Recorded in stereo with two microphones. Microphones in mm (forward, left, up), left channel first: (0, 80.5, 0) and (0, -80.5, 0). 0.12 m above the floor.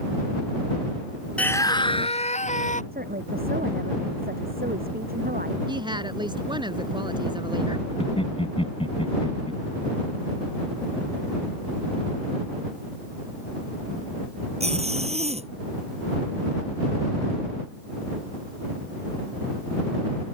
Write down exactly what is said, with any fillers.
Certainly Priscilla never made such a silly speech in her life. He had at least one of the qualities of a leader.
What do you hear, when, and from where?
1.4 s a scream: 10° left (ahead or behind); by 2.8 s 50° left (ahead or behind)
2.9 s a woman speaking: 70° right (ahead or behind)
5.7 s a woman speaking: 30° right (ahead or behind)
8.0 s laughter: 35° left (ahead or behind)
14.6 s a zipper: 40° right (ahead or behind)